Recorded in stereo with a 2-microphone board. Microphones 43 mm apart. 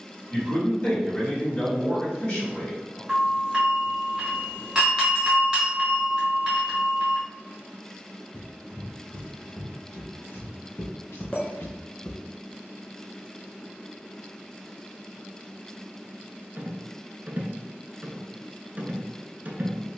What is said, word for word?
You couldn't think of anything done more efficiently.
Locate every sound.
0.3 s a man speaking: 35° left (ahead or behind), 2.0 m
3.1 s a doorbell: 20° right (ahead or behind), 1.5 m
8.3 s running footsteps: 50° left (ahead or behind), 2.0 m; by 12.2 s 35° left (ahead or behind), 0.6 m
11.3 s a clink: 30° left (ahead or behind), 0.8 m
16.6 s a rattle: 45° right (ahead or behind), 0.6 m